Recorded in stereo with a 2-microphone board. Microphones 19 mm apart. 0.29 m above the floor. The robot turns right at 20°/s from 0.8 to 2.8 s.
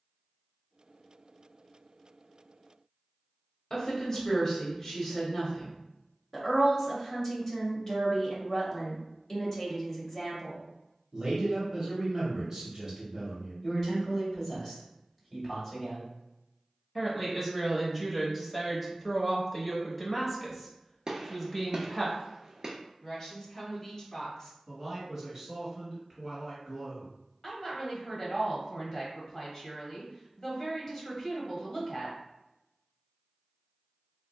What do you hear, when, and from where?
3.7 s a woman speaking: 20° left (ahead or behind), 1.0 m
6.3 s a woman speaking: 20° left (ahead or behind), 0.9 m
11.1 s a man speaking: 25° right (ahead or behind), 1.0 m
13.6 s a man speaking: 20° left (ahead or behind), 1.6 m
16.9 s a woman speaking: 5° left (ahead or behind), 0.9 m
21.1 s a gunshot: 30° right (ahead or behind), 0.7 m
23.0 s a woman speaking: 30° left (ahead or behind), 1.7 m
24.7 s a man speaking: 20° right (ahead or behind), 1.4 m
27.4 s a woman speaking: 20° left (ahead or behind), 1.1 m